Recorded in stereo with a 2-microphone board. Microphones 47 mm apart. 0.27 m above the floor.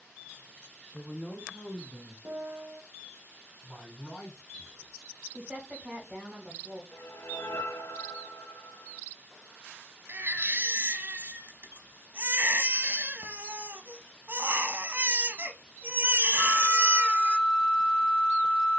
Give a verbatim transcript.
There were no toes there. Why, right. He set the cat down on the floor.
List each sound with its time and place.
0.9 s a woman speaking: 10° left (ahead or behind), 2.5 m; by 2.1 s 40° left (ahead or behind), 2.0 m
2.2 s a piano: 50° right (ahead or behind), 0.7 m
3.6 s a man speaking: 10° left (ahead or behind), 2.5 m
5.3 s a woman speaking: 25° right (ahead or behind), 1.6 m
6.9 s a whoosh: 60° left (ahead or behind), 1.3 m
10.1 s a baby crying: 45° right (ahead or behind), 0.7 m
16.4 s a flute: 20° left (ahead or behind), 0.6 m